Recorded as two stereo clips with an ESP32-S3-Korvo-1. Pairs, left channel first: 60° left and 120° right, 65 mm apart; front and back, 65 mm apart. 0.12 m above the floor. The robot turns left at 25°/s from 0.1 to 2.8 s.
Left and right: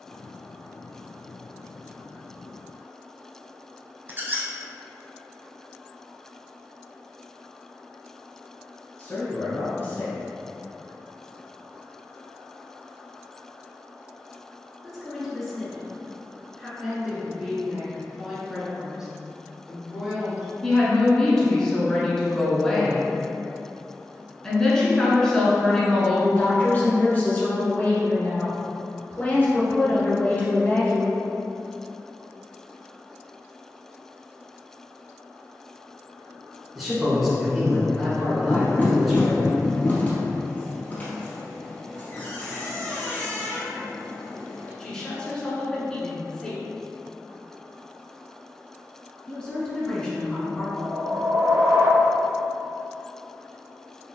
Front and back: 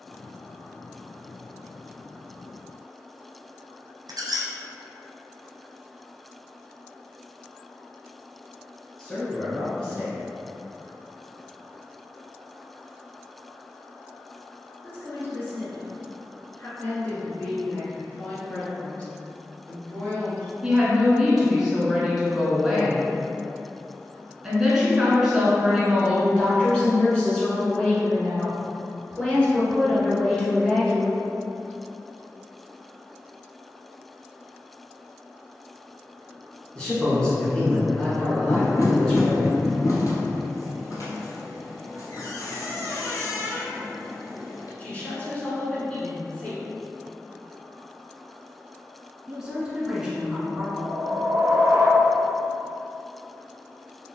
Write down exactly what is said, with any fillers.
Sir, you are not listening. Let's go into the city. I have been debating a wide preference. Royal. He had no need to be so ready to go away. And then she found herself running all over. Doctors and nurses are on the way here now. Plans were put underway to evacuate. The ship opens at New England, not far behind the Phillips River. She shuts herself up in Eden, safety. You observed the bridge behind our...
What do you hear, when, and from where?
4.1 s a squeak: straight behind, 0.7 m
9.0 s a man speaking: 55° left, 1.7 m
14.8 s a woman speaking: 35° right, 1.8 m
16.8 s a woman speaking: 55° right, 1.4 m
20.6 s a woman speaking: 120° left, 1.0 m
26.4 s a woman speaking: 55° left, 1.2 m
36.8 s a man speaking: 50° right, 1.3 m
38.5 s knocking: 5° left, 1.4 m
44.8 s a woman speaking: straight ahead, 1.2 m
49.3 s a woman speaking: 115° left, 1.1 m
50.8 s a whoosh: 140° right, 0.8 m